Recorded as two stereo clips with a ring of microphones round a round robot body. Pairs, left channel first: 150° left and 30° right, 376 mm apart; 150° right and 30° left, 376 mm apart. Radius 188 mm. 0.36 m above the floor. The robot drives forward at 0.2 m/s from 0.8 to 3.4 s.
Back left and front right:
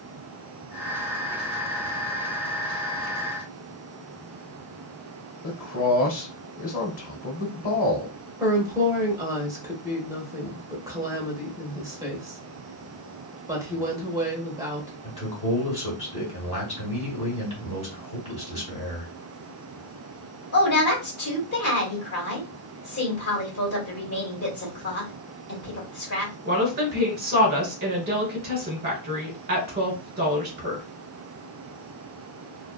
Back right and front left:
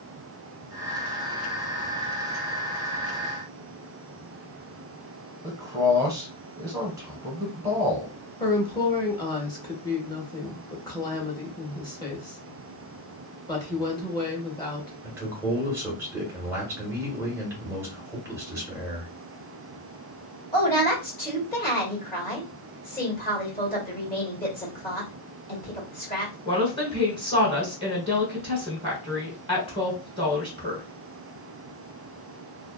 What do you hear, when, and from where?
5.4 s a man speaking: 110° left, 1.2 m
8.4 s a woman speaking: 95° right, 0.8 m
15.0 s a man speaking: 105° left, 1.5 m
20.5 s a woman speaking: 160° left, 1.6 m
26.4 s a woman speaking: 80° right, 1.5 m